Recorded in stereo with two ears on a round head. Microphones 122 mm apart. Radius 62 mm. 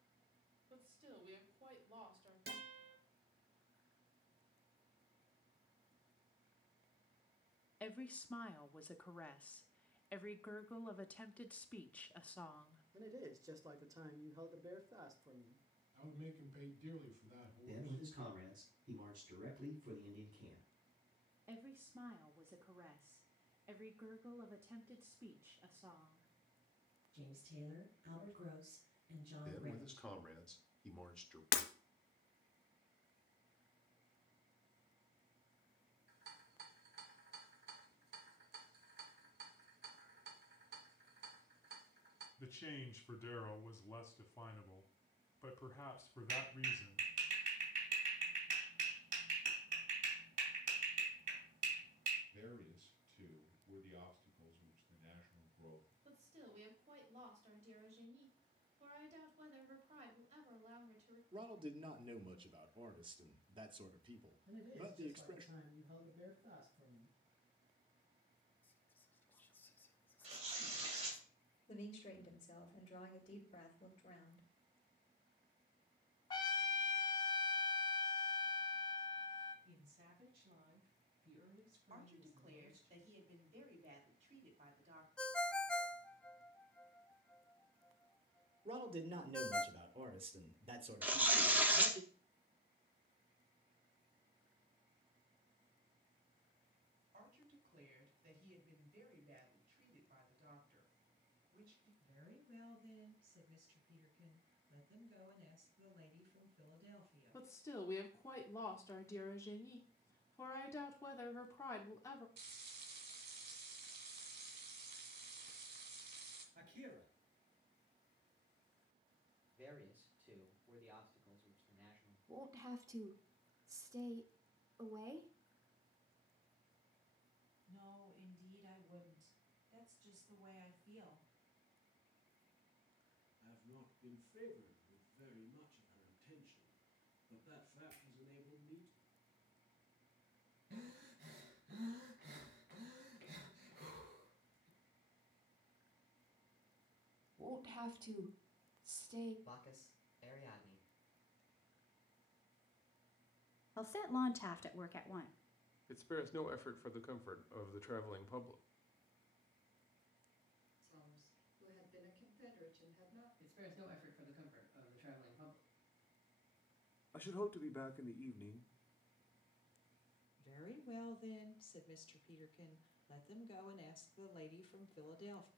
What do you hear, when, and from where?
0.7 s a woman speaking: 45° right (ahead or behind), 2.5 m
2.5 s a guitar: 90° right, 3 m
7.8 s a woman speaking: 10° left (ahead or behind), 0.7 m
12.9 s a man speaking: 25° right (ahead or behind), 0.8 m
15.9 s a man speaking: 65° right (ahead or behind), 3.5 m
17.7 s a man speaking: 70° right (ahead or behind), 3.5 m
21.5 s a woman speaking: 20° right (ahead or behind), 0.8 m
27.1 s a woman speaking: 80° right, 4 m
29.4 s a man speaking: 5° left (ahead or behind), 1.2 m
31.5 s breaking glass: 70° left (ahead or behind), 0.9 m
36.1 s a rattle: 85° right, 1.4 m
42.4 s a man speaking: 20° left (ahead or behind), 1.3 m
46.3 s a clap: 65° right (ahead or behind), 3 m
52.3 s a man speaking: 65° right (ahead or behind), 3.5 m
56.0 s a woman speaking: 55° right (ahead or behind), 3 m
61.3 s a man speaking: 35° right (ahead or behind), 1.0 m
64.5 s a man speaking: 75° right (ahead or behind), 3 m
68.6 s whispering: 15° left (ahead or behind), 0.8 m
70.2 s tearing paper: 55° right (ahead or behind), 3 m
71.7 s a woman speaking: 40° left (ahead or behind), 2 m
76.3 s a trumpet: 35° left (ahead or behind), 0.9 m
79.7 s a woman speaking: 75° right (ahead or behind), 3.5 m
81.9 s a woman speaking: 60° right (ahead or behind), 3 m
85.2 s a ringtone: 5° left (ahead or behind), 0.5 m
88.7 s a man speaking: 40° right (ahead or behind), 1.2 m
91.0 s tearing paper: 15° right (ahead or behind), 0.9 m
97.1 s a woman speaking: 75° right (ahead or behind), 4 m
102.0 s a woman speaking: 75° right (ahead or behind), 5.5 m
107.3 s a woman speaking: 20° left (ahead or behind), 1.3 m
112.4 s frying: 70° right (ahead or behind), 1.9 m
116.5 s a man speaking: 70° right (ahead or behind), 4 m
119.5 s a man speaking: 15° right (ahead or behind), 1.7 m
122.3 s a woman speaking: 25° right (ahead or behind), 1.0 m
127.7 s a woman speaking: 60° right (ahead or behind), 2.5 m
133.4 s a man speaking: 80° right, 5.5 m
137.9 s a finger snap: 75° right (ahead or behind), 4 m
140.7 s breathing: 85° right, 4 m
147.4 s a woman speaking: 30° right (ahead or behind), 1.1 m
149.4 s a man speaking: 55° left (ahead or behind), 2 m
153.8 s a woman speaking: 20° left (ahead or behind), 0.7 m
155.9 s a man speaking: 20° left (ahead or behind), 0.7 m
160.8 s a woman speaking: 80° right, 6 m
163.4 s a man speaking: 65° right (ahead or behind), 3.5 m
167.1 s a man speaking: 15° left (ahead or behind), 0.7 m
170.4 s a woman speaking: 40° left (ahead or behind), 1.4 m